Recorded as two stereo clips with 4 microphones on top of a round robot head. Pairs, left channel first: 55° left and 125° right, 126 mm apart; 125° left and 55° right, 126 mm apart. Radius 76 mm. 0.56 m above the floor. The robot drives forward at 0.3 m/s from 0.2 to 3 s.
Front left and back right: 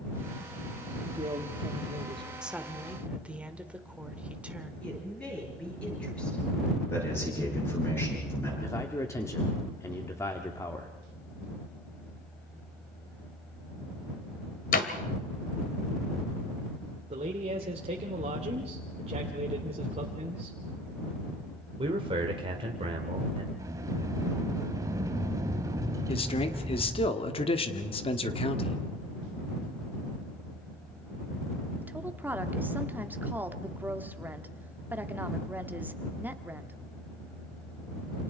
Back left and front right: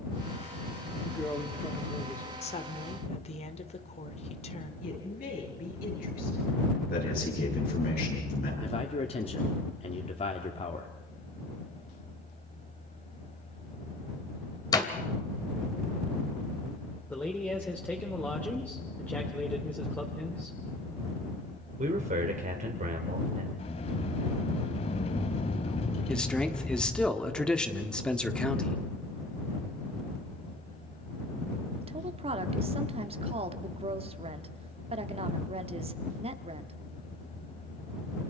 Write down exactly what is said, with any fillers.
The girl in front of me was... Suddenly, at the end of the court, he turned. It may be interesting. That is, he gave information of the map. Divide your attention, and you divide your power. The Lady S has taken the lodgings, ejaculated Missus Clucknose. We refer to Captain Bramble and... His strength is still a tradition in Spencer County. Total product is sometimes called the gross rent, but economic rent is net rent.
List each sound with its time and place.
1.1 s a man speaking: 160° right, 1.7 m; by 2.3 s 165° right, 2.0 m
2.4 s a woman speaking: 155° left, 1.5 m
4.8 s a woman speaking: 135° left, 9.5 m
6.9 s a man speaking: 130° left, 10 m
8.6 s a man speaking: 115° left, 1.5 m
14.7 s a door slam: 60° left, 2.5 m
17.1 s a man speaking: 160° right, 1.9 m
21.8 s a man speaking: 75° right, 1.6 m
23.6 s a sliding door: 170° left, 0.9 m
26.1 s a man speaking: 45° left, 1.7 m
31.8 s a woman speaking: 50° right, 1.4 m